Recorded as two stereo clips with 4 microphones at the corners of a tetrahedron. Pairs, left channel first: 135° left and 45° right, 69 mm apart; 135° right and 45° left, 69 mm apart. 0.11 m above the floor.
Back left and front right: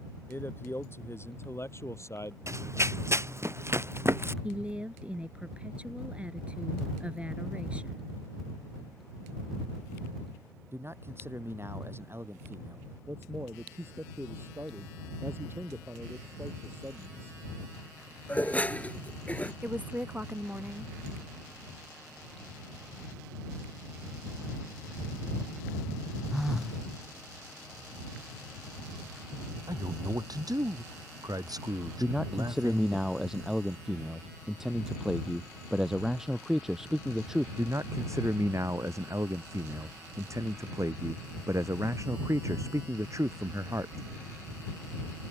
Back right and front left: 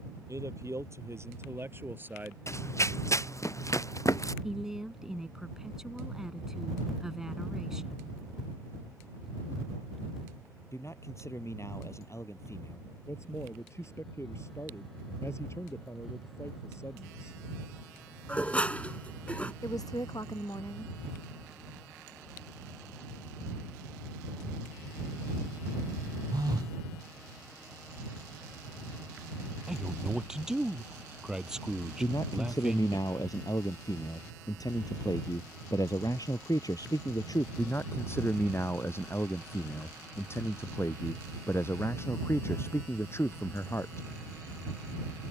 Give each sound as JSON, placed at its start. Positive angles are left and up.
{"t": 0.3, "sound": "a man speaking", "azimuth_deg": 80}
{"t": 2.5, "sound": "running footsteps", "azimuth_deg": -90}
{"t": 4.4, "sound": "a woman speaking", "azimuth_deg": -20}
{"t": 10.7, "sound": "a man speaking", "azimuth_deg": -95}
{"t": 13.1, "sound": "a man speaking", "azimuth_deg": -95}
{"t": 18.3, "sound": "dishes clattering", "azimuth_deg": 175}
{"t": 19.6, "sound": "a woman speaking", "azimuth_deg": -110}
{"t": 26.3, "sound": "a phone buzzing", "azimuth_deg": 40}
{"t": 29.7, "sound": "a man speaking", "azimuth_deg": -35}
{"t": 32.0, "sound": "a man speaking", "azimuth_deg": -125}
{"t": 37.6, "sound": "a man speaking", "azimuth_deg": -85}